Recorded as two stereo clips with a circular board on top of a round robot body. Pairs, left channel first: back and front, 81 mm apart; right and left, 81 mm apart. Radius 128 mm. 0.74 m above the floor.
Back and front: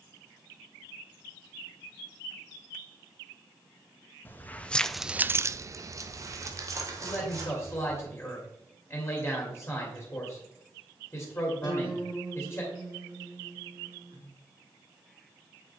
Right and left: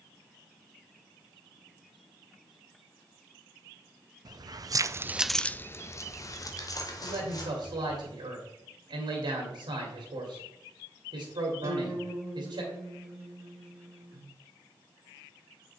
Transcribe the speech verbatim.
He let himself slide to the earth and lay down beside his horse, his throat burning, his chest...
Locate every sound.
4.2 s keys jangling: 115° left, 0.8 m; by 8.0 s 50° right, 2 m
7.0 s a man speaking: 110° left, 2 m
11.6 s a guitar: 30° left, 2 m